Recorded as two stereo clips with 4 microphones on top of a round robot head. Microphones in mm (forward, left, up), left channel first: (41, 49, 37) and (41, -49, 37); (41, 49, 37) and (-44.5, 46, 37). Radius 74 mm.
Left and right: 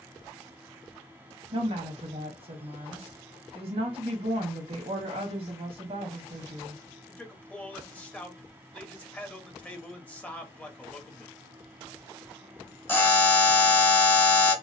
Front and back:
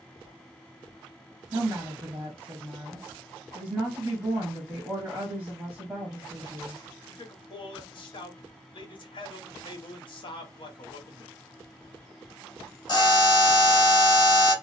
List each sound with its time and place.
1.5 s a woman speaking: 105° right, 1.5 m
7.1 s a man speaking: 15° left, 1.3 m
12.9 s a buzzer: 25° left, 1.6 m